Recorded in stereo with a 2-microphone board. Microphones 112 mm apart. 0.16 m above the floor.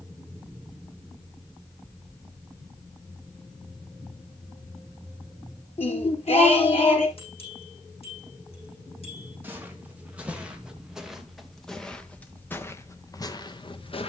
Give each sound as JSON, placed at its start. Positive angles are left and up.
{"t": 5.8, "sound": "singing", "side_deg": 65, "distance_m": 4.0}
{"t": 7.2, "sound": "a bell", "side_deg": 60, "distance_m": 6.5}
{"t": 9.4, "sound": "footsteps", "side_deg": -15, "distance_m": 3.5}